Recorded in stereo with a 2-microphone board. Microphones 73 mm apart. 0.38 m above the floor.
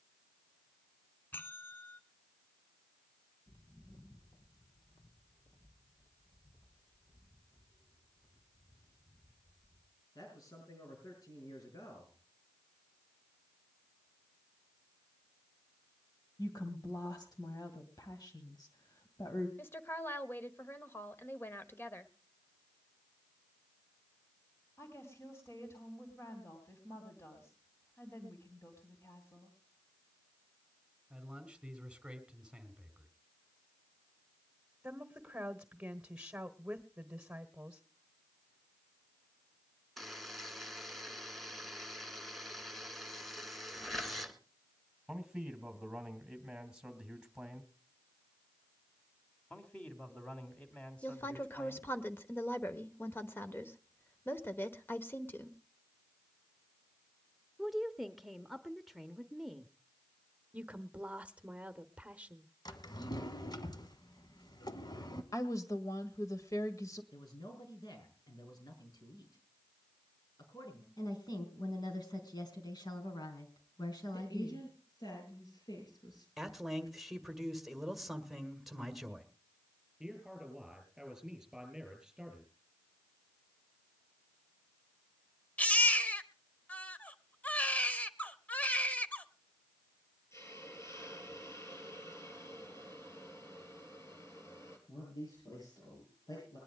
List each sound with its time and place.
1.3 s a bell: 30° left (ahead or behind), 1.5 m
3.5 s footsteps: 80° left, 3.5 m; by 9.9 s 60° left (ahead or behind), 7 m
10.2 s a man speaking: 65° left (ahead or behind), 6 m
16.4 s a woman speaking: 65° left (ahead or behind), 2.0 m
19.6 s a woman speaking: 35° left (ahead or behind), 1.2 m
24.8 s a woman speaking: 40° left (ahead or behind), 2.5 m
31.1 s a man speaking: 10° right (ahead or behind), 2 m
34.8 s a woman speaking: 15° right (ahead or behind), 1.3 m
40.0 s a buzzer: centre (ahead or behind), 1.5 m
45.1 s a man speaking: 10° right (ahead or behind), 2 m
49.5 s a man speaking: 15° left (ahead or behind), 2.0 m
51.0 s a woman speaking: 30° left (ahead or behind), 1.0 m
57.6 s a woman speaking: centre (ahead or behind), 0.8 m
60.5 s a woman speaking: 20° right (ahead or behind), 0.9 m
62.6 s a drawer: 70° left (ahead or behind), 1.2 m
65.3 s a woman speaking: 50° left (ahead or behind), 1.6 m
67.1 s a man speaking: 70° left (ahead or behind), 5.5 m
71.0 s a woman speaking: 70° left (ahead or behind), 4.5 m
74.1 s a woman speaking: 80° left, 6.5 m
76.4 s a man speaking: centre (ahead or behind), 1.8 m
80.0 s a man speaking: 5° right (ahead or behind), 6.5 m
85.6 s a baby crying: 20° left (ahead or behind), 0.8 m
90.3 s a hiss: 45° left (ahead or behind), 3 m
94.9 s a man speaking: 70° left (ahead or behind), 9.5 m